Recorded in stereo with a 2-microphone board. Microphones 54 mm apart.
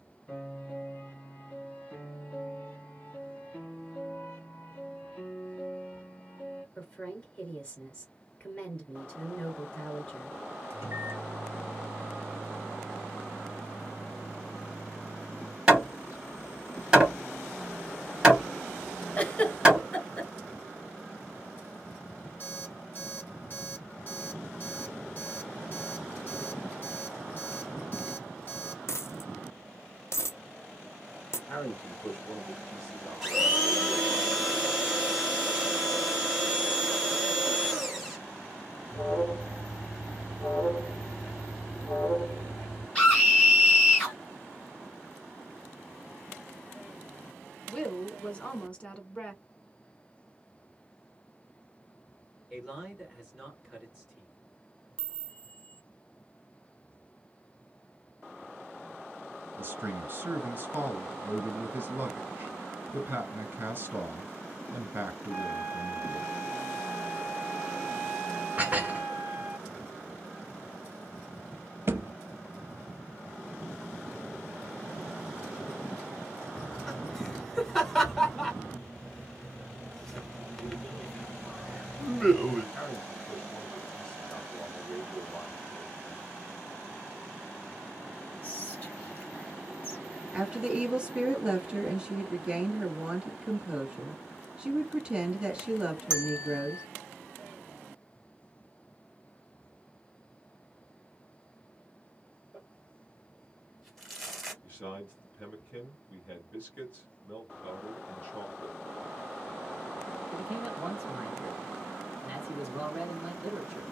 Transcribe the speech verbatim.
For frank hideousness, commend me to the noble dowager. Harrington pushed one of his pieces off. Will was almost out of breath. A lie that has not cut its teeth. A string of servants followed, loaded with his luggage. The Patna cast off and backed away from the door. No. After the evil spirit left her and she had regained her wonted composure, she would pretend that she loved her Negroes. Besides the pemmican, we had biscuits, milk powder, and chocolate. He became at once a migrant, and as he was well read in light literature,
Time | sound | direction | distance
0.3 | a piano | 25° left (ahead or behind) | 1.8 m
6.8 | a woman speaking | 20° left (ahead or behind) | 2 m
10.7 | a microwave | 45° right (ahead or behind) | 1.3 m
15.7 | hammering | 10° right (ahead or behind) | 1.7 m
19.2 | a giggle | 25° left (ahead or behind) | 0.9 m
22.4 | an alarm clock | 35° left (ahead or behind) | 1.5 m
28.9 | a dropped coin | 55° left (ahead or behind) | 0.5 m
31.5 | a man speaking | 20° left (ahead or behind) | 1.2 m
33.2 | a blender | centre (ahead or behind) | 2 m
38.9 | an alarm | 25° left (ahead or behind) | 1.1 m
43.0 | a scream | 15° left (ahead or behind) | 2.0 m
47.7 | a woman speaking | 20° left (ahead or behind) | 1.1 m
52.5 | a man speaking | 5° left (ahead or behind) | 2.0 m
55.0 | a chime | 15° left (ahead or behind) | 0.6 m
59.6 | a man speaking | 40° right (ahead or behind) | 1.4 m
65.3 | a flute | 15° right (ahead or behind) | 1.2 m
68.6 | dishes clattering | 30° right (ahead or behind) | 0.8 m
71.9 | a thud | 50° right (ahead or behind) | 0.6 m
76.6 | laughter | 5° left (ahead or behind) | 1.1 m
82.7 | a man speaking | 20° left (ahead or behind) | 1.1 m
88.4 | whispering | 30° left (ahead or behind) | 1.9 m
90.3 | a woman speaking | 20° right (ahead or behind) | 1.1 m
96.1 | a bell | 45° left (ahead or behind) | 1.7 m
102.5 | crumpling | 5° left (ahead or behind) | 1.5 m
104.6 | a man speaking | 25° left (ahead or behind) | 1.6 m
110.3 | a man speaking | 10° right (ahead or behind) | 1.2 m